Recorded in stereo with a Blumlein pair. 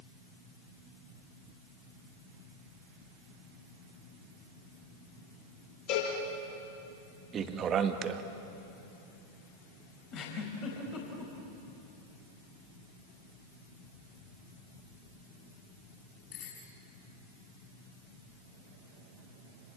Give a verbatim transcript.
Ignorante.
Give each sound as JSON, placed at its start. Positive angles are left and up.
{"t": 5.9, "sound": "a cowbell", "azimuth_deg": 40, "distance_m": 8.5}
{"t": 7.3, "sound": "a man speaking", "azimuth_deg": -25, "distance_m": 1.9}
{"t": 10.1, "sound": "a giggle", "azimuth_deg": 35, "distance_m": 5.5}
{"t": 16.3, "sound": "a bicycle bell", "azimuth_deg": 35, "distance_m": 9.0}